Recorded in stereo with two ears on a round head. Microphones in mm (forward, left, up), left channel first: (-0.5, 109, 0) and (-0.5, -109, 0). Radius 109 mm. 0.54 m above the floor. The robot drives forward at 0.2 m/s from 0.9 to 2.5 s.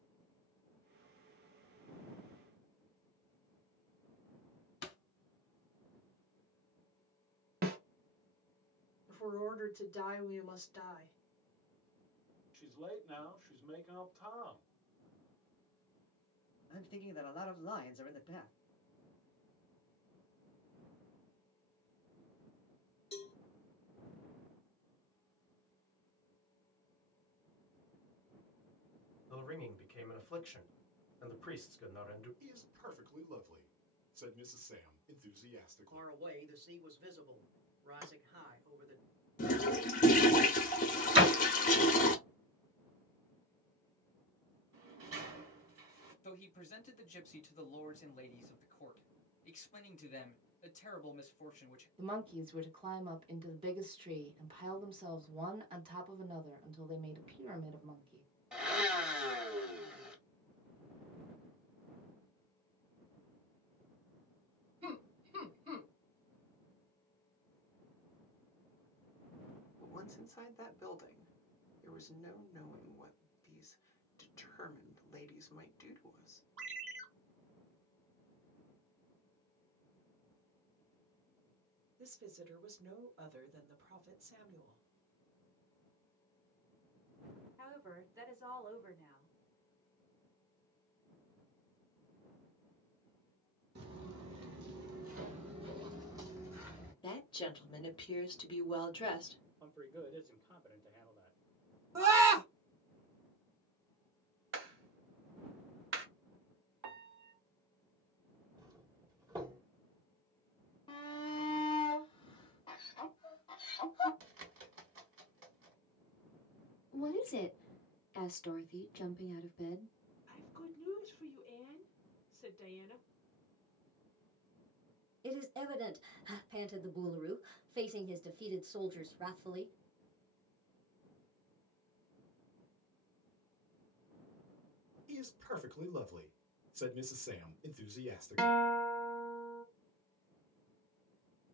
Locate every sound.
4.8 s a pop: 45° left (ahead or behind), 0.9 m
7.6 s a snare drum: 40° right (ahead or behind), 0.7 m
9.1 s a woman speaking: 10° left (ahead or behind), 1.1 m
12.5 s a man speaking: centre (ahead or behind), 1.7 m
16.7 s a man speaking: 20° left (ahead or behind), 0.6 m
23.1 s a cowbell: 25° left (ahead or behind), 1.1 m
29.3 s a man speaking: 5° left (ahead or behind), 1.9 m
32.4 s a man speaking: 35° right (ahead or behind), 1.3 m
35.9 s a man speaking: 45° right (ahead or behind), 1.3 m
38.0 s chopping: 10° right (ahead or behind), 0.9 m
39.4 s a toilet flushing: 35° left (ahead or behind), 0.7 m
41.1 s a door slam: 25° right (ahead or behind), 1.6 m
44.7 s a sliding door: 60° right (ahead or behind), 1.3 m
46.2 s a man speaking: 30° left (ahead or behind), 1.1 m
52.0 s a woman speaking: 20° right (ahead or behind), 1.2 m
58.5 s a blender: 5° right (ahead or behind), 1.6 m
64.8 s laughter: 25° right (ahead or behind), 1.9 m
69.8 s a woman speaking: 15° left (ahead or behind), 1.1 m
76.6 s a ringtone: 50° right (ahead or behind), 1.2 m
82.0 s a woman speaking: 40° right (ahead or behind), 1.7 m
87.6 s a woman speaking: 15° right (ahead or behind), 1.3 m
93.8 s footsteps: 45° right (ahead or behind), 0.9 m; by 96.9 s 5° right (ahead or behind), 1.7 m
97.0 s a woman speaking: 20° left (ahead or behind), 0.8 m
99.6 s a man speaking: 15° right (ahead or behind), 1.7 m
102.0 s a scream: 10° right (ahead or behind), 0.8 m
104.5 s a clap: 50° right (ahead or behind), 0.8 m
106.8 s a piano: 75° right (ahead or behind), 0.8 m
108.6 s a doorbell: 20° right (ahead or behind), 1.6 m
110.9 s a shout: 20° left (ahead or behind), 0.6 m
114.2 s a bird: 55° right (ahead or behind), 1.4 m
116.9 s a woman speaking: 40° left (ahead or behind), 0.8 m
120.3 s a woman speaking: 10° left (ahead or behind), 1.6 m
125.2 s a woman speaking: 20° right (ahead or behind), 0.8 m
135.1 s a man speaking: 25° right (ahead or behind), 1.8 m
138.4 s a guitar: 5° left (ahead or behind), 0.5 m